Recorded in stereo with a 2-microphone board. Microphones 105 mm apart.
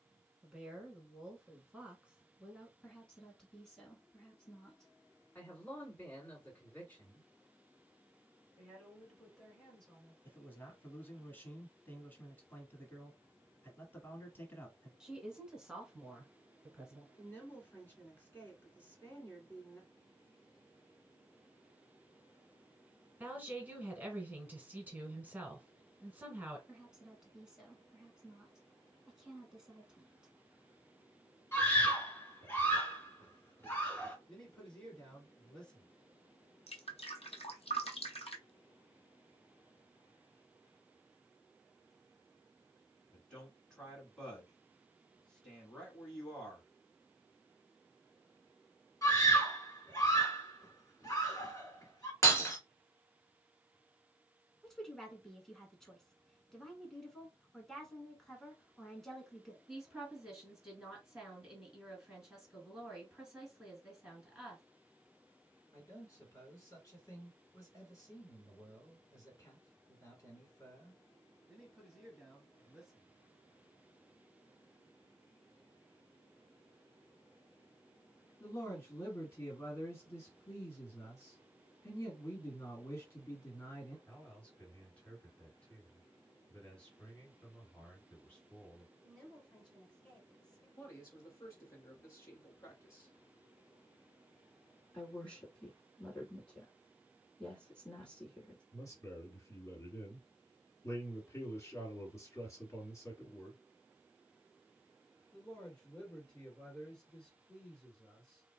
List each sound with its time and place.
0.4 s a woman speaking: 10° right (ahead or behind), 1.1 m
2.8 s a woman speaking: 10° left (ahead or behind), 1.1 m
5.3 s a man speaking: 15° left (ahead or behind), 1.7 m
8.6 s a woman speaking: 5° left (ahead or behind), 1.9 m
10.2 s a man speaking: 20° left (ahead or behind), 1.2 m
15.0 s a woman speaking: 5° right (ahead or behind), 1.1 m
17.2 s a woman speaking: 20° left (ahead or behind), 1.9 m
23.2 s a woman speaking: 15° right (ahead or behind), 1.1 m
26.7 s a woman speaking: 10° right (ahead or behind), 1.3 m
31.5 s a scream: 25° left (ahead or behind), 2 m
34.3 s a man speaking: 10° left (ahead or behind), 1.9 m
36.7 s dripping: 75° left (ahead or behind), 0.7 m
43.1 s a man speaking: 5° left (ahead or behind), 1.7 m
49.0 s a scream: 35° left (ahead or behind), 1.6 m
52.2 s breaking glass: 30° left (ahead or behind), 1.0 m
54.6 s a woman speaking: 5° left (ahead or behind), 1.1 m
59.7 s a woman speaking: 5° right (ahead or behind), 2 m
65.7 s a man speaking: 35° left (ahead or behind), 1.8 m
71.5 s a man speaking: 5° right (ahead or behind), 1.9 m
78.4 s a man speaking: 25° left (ahead or behind), 2 m
84.1 s a man speaking: 10° left (ahead or behind), 2.0 m
89.0 s a woman speaking: 10° left (ahead or behind), 2 m
90.8 s a man speaking: 30° left (ahead or behind), 1.5 m
94.9 s a woman speaking: 10° left (ahead or behind), 1.7 m
98.7 s a man speaking: 30° left (ahead or behind), 1.9 m
105.3 s a man speaking: 10° left (ahead or behind), 1.7 m